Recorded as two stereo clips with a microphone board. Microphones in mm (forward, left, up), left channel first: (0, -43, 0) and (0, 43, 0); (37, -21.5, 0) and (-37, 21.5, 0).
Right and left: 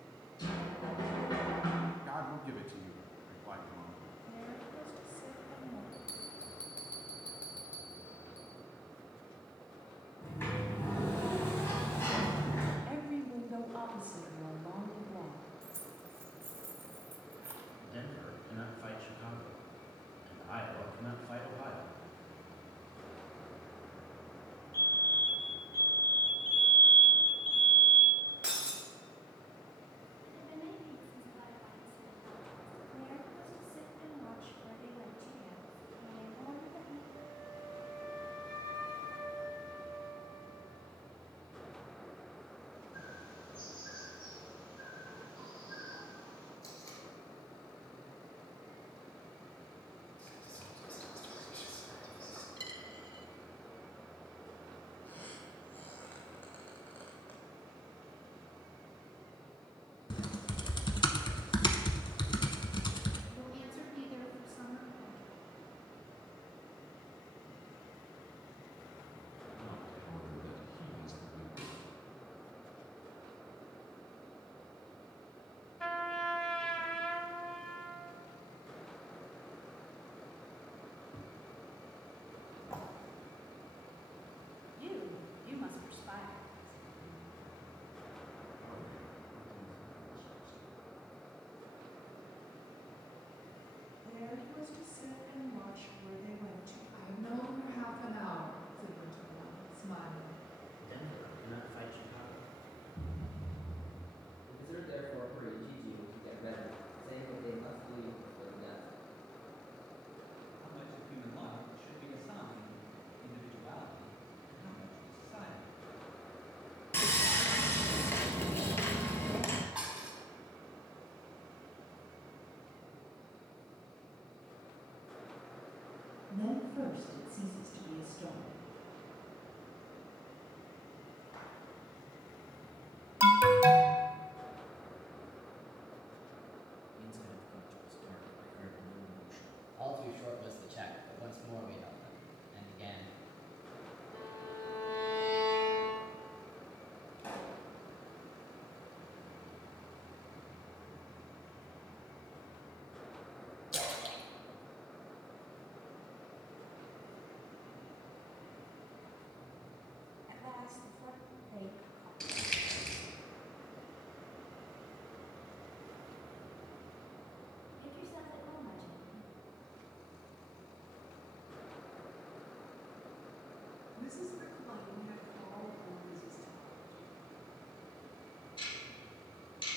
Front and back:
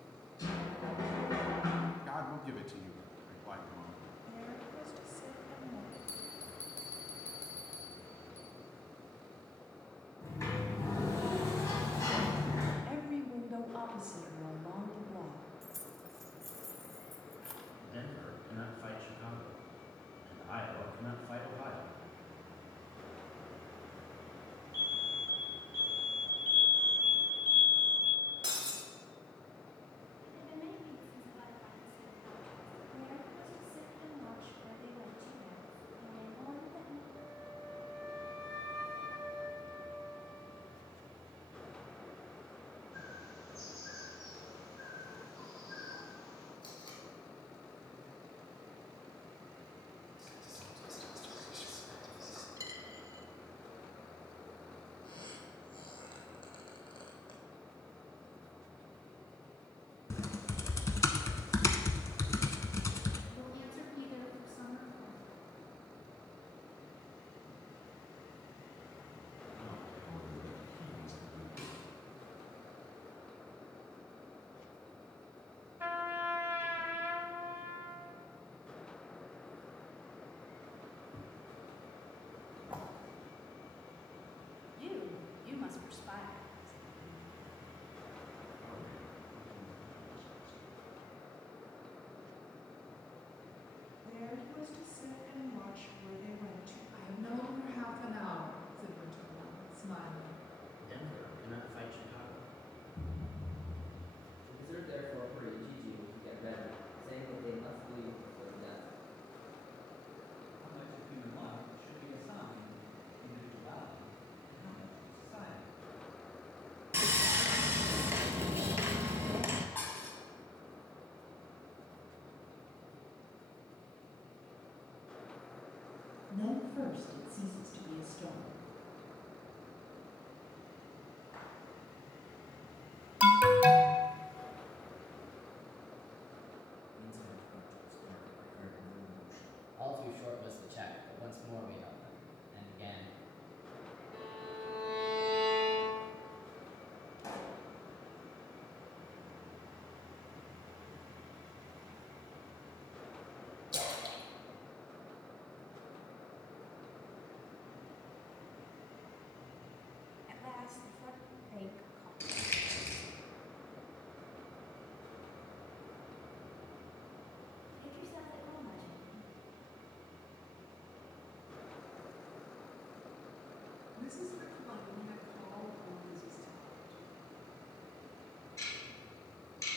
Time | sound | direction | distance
0.4 | knocking | 70° right | 2 m
2.0 | a man speaking | 55° left | 1.0 m
4.3 | a woman speaking | 110° right | 1.0 m
5.9 | a bell | 145° left | 1.7 m
10.2 | a sliding door | 50° right | 1.8 m
12.8 | a woman speaking | 100° left | 1.0 m
15.6 | keys jangling | 55° left | 0.7 m
17.8 | a man speaking | 40° right | 1.6 m
24.7 | a fire alarm | 45° right | 3 m
26.5 | a fire alarm | 50° right | 1.9 m
28.4 | breaking glass | 165° left | 1.2 m
30.2 | a woman speaking | 35° left | 1.9 m
32.9 | a woman speaking | 150° right | 1.4 m
37.1 | a flute | 80° right | 3.5 m
42.9 | a bird | 25° left | 2.5 m
46.6 | tape being pulled | 45° right | 2 m
50.2 | whispering | 135° right | 1.6 m
52.6 | a dropped coin | 105° left | 0.7 m
55.0 | a squeak | 20° right | 1.2 m
60.1 | typing on a keyboard | 80° right | 0.6 m
63.3 | a woman speaking | straight ahead | 2.5 m
69.6 | a man speaking | 75° right | 1.8 m
71.6 | a snare drum | 30° left | 2.5 m
75.8 | a trumpet | 170° right | 0.7 m
81.1 | a thud | 140° right | 2.0 m
84.8 | a woman speaking | 70° left | 1.2 m
88.6 | a man speaking | 100° right | 3 m
94.0 | a woman speaking | 35° left | 2.0 m
96.9 | a woman speaking | 120° right | 3 m
100.8 | a man speaking | 120° right | 3 m
103.0 | a thud | 55° right | 1.0 m
104.5 | a man speaking | 70° right | 3.5 m
110.6 | a man speaking | 20° right | 1.5 m
116.9 | sawing | 150° right | 0.7 m
119.8 | dishes clattering | 20° left | 1.1 m
126.3 | a woman speaking | 30° left | 3.5 m
131.3 | a gunshot | 90° right | 1.4 m
133.2 | an alarm | 100° left | 0.8 m
136.9 | a man speaking | 5° right | 1.2 m
139.8 | a man speaking | 145° left | 1.6 m
144.1 | a violin | 120° right | 3 m
147.2 | a pop | 35° right | 0.9 m
153.7 | a splash | 175° left | 1.7 m
160.3 | a woman speaking | 60° left | 1.4 m
162.2 | crumpling | 15° right | 1.3 m
167.8 | a woman speaking | 50° right | 2.5 m
174.0 | a woman speaking | 125° right | 3 m
178.6 | ticking | 80° right | 1.9 m